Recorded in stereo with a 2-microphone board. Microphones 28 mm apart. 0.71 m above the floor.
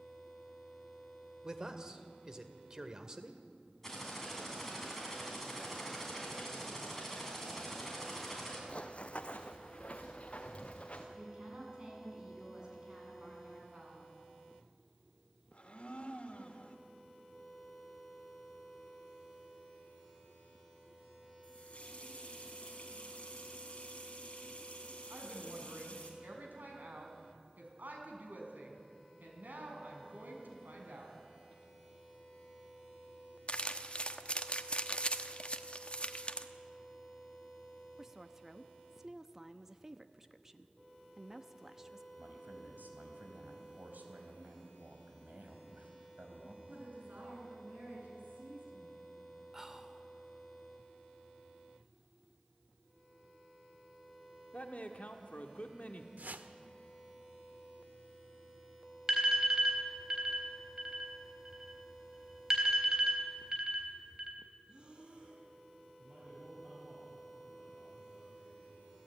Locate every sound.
1.4 s a man speaking: 25° right (ahead or behind), 2 m
3.8 s typing on a keyboard: 10° left (ahead or behind), 7 m
8.7 s running footsteps: 40° left (ahead or behind), 1.2 m; by 11.0 s 35° left (ahead or behind), 4 m
11.1 s a woman speaking: 30° right (ahead or behind), 7.5 m
15.5 s a blender: 40° left (ahead or behind), 2 m
21.4 s a running tap: 40° left (ahead or behind), 4.5 m
25.1 s a woman speaking: 80° right, 5 m
33.5 s crumpling: 40° left (ahead or behind), 1.1 m
38.0 s a woman speaking: 15° right (ahead or behind), 0.9 m
42.2 s a man speaking: 75° right (ahead or behind), 4 m
46.6 s a woman speaking: 85° right, 7.5 m
49.5 s whispering: 15° right (ahead or behind), 2.0 m
54.5 s a man speaking: 55° left (ahead or behind), 1.4 m
56.2 s a whoosh: 70° right (ahead or behind), 1.2 m
59.1 s an alarm: 20° right (ahead or behind), 3.5 m
64.7 s breathing: 30° right (ahead or behind), 4 m
66.0 s a man speaking: 40° right (ahead or behind), 6 m